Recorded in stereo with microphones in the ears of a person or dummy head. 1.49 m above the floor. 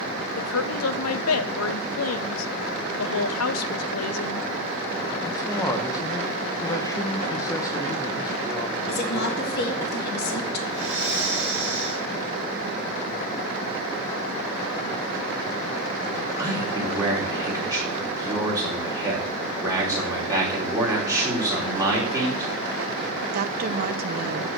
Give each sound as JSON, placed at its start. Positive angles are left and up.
{"t": 0.4, "sound": "a woman speaking", "side_deg": 85, "distance_m": 0.8}
{"t": 5.2, "sound": "a man speaking", "side_deg": 20, "distance_m": 1.3}
{"t": 8.9, "sound": "a woman speaking", "side_deg": 55, "distance_m": 3.0}
{"t": 10.7, "sound": "breathing", "side_deg": -5, "distance_m": 6.5}
{"t": 16.4, "sound": "a man speaking", "side_deg": -15, "distance_m": 5.0}
{"t": 23.3, "sound": "a woman speaking", "side_deg": -45, "distance_m": 1.0}